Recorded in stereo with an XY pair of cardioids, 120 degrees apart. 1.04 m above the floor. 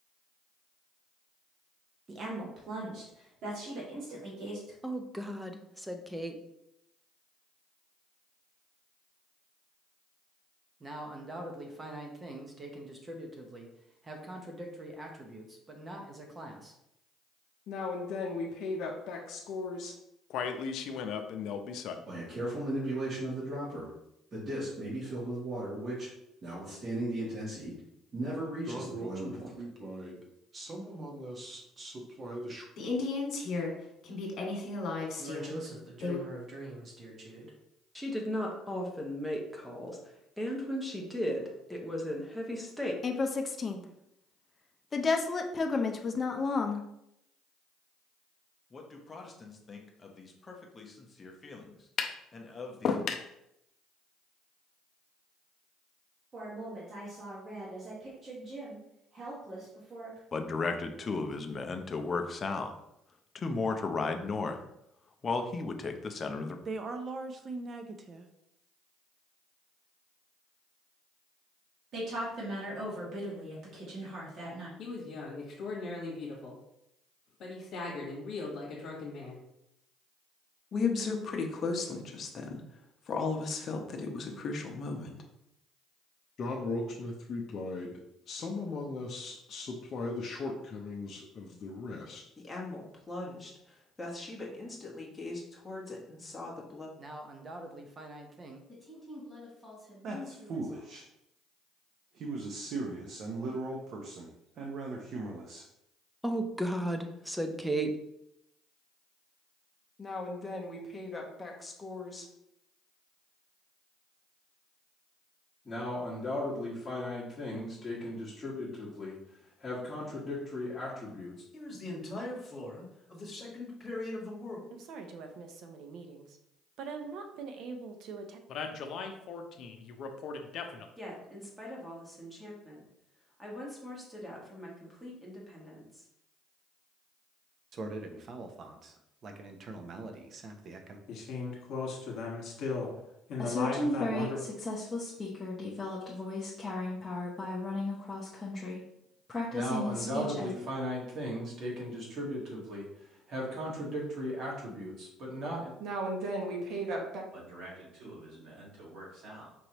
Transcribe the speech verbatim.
The animal plunged. Bathsheba instantly gazed. "Oh, God," said Kate. Now, undoubtedly finite things, taken distributively, have contradictory attributes, but not as a class. Now and then we pay that back scores. Quietly, she went up and knelt beside By him. a careful manipulation of the dropper, the disc may be filled with water, which, notwithstanding the intense heat, never reaches the boiling Roger point. replied, "Some among us supply the sh-" The Indians here can beat anything alive You are stealing. Joseph, the They- dreamer of dreams, dear Jude. She did not often make calls, and when she did, it was in heavy state. April sixteenth. The desolate pilgrimage was not long. What do Protestants think of these perfectly sincere feelings? And of the... For a moment I saw red as I pictured Jim, helpless before a... but directed two of his men to work south, two more to ride north, while he would take the center of the... They are largely negative. They talked the matter over bitterly at the kitchen hearth that night. He was young, extraordinarily beautiful, but he staggered and reeled like a drunken man. We observed pretty closely just then, for all of us felt that it was a crucial moment. John Rokesmith replied, "Some among us supply the shortcomings of the rest." The animal plunged. Bathsheba instantly gazed towards it and saw the blood. Now, undoubtedly finite thing. The tainting blood of falsehood. That's foolish. He was a serious and literal person, and rather humorless. "Oh, God," said Kate. Now and then we pay that back scores. Now, undoubtedly finite things, taken distributively, have contradictory attributes. Here's the entire flora of the second period of the world. I'm sorry to have missed so many meetings, but I've not been able to attend. But on July fourteenth, you reported definitely. Yet, in spite of all this enchantment, I once more stood out for my complete independence. Sorted in foul thoughts, like an internal malady, sapped the echo. He seemed close to them still. In a certain very wonderful... successful speaker developed voice carrying power by running across country, practicing now, his speech. Now, undoubtedly finite things, taken distributively, have contradictory attributes, but not... Now and then we pay that back... but directed two of his men to work south,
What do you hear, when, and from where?
2.1 s a woman speaking: 35° right, 0.9 m; by 4.7 s 70° right, 3.5 m
4.8 s a woman speaking: 5° right, 0.6 m
10.8 s a man speaking: 25° right, 0.8 m
17.7 s a woman speaking: 65° left, 0.6 m
20.3 s a man speaking: 70° left, 0.6 m
22.1 s a man speaking: 35° right, 2 m
28.6 s a man speaking: 35° right, 1.2 m
32.8 s a woman speaking: 55° left, 1.8 m
35.2 s a man speaking: 40° right, 1.4 m
38.0 s a woman speaking: straight ahead, 0.9 m
43.0 s a woman speaking: 30° left, 0.6 m
48.7 s a man speaking: 25° left, 0.9 m
52.0 s tapping: 50° left, 0.5 m
56.3 s a woman speaking: 35° right, 1.3 m
60.3 s a man speaking: 30° left, 0.6 m
66.7 s a woman speaking: 40° right, 0.6 m
71.9 s a woman speaking: 50° right, 2.5 m
74.8 s a man speaking: 60° left, 1.4 m
80.7 s a woman speaking: 45° left, 0.9 m
86.4 s a man speaking: 45° left, 0.6 m
92.4 s a woman speaking: 15° left, 1.3 m
97.0 s a man speaking: 30° right, 0.8 m
98.7 s a woman speaking: 10° right, 2.5 m
100.0 s a man speaking: 60° right, 0.7 m
106.2 s a woman speaking: 5° right, 0.5 m
110.0 s a woman speaking: 20° left, 1.0 m
115.7 s a man speaking: 20° left, 1.4 m
121.5 s a man speaking: 10° left, 1.7 m
124.7 s a woman speaking: 70° right, 0.7 m
128.5 s a man speaking: 60° left, 0.7 m
131.0 s a woman speaking: 5° right, 1.5 m
137.7 s a man speaking: 45° right, 0.7 m
141.1 s a man speaking: 65° left, 1.5 m
143.4 s a woman speaking: 15° left, 0.9 m
149.5 s a man speaking: 55° right, 1.8 m
155.8 s a woman speaking: 65° right, 1.2 m
157.3 s a man speaking: 65° right, 2.5 m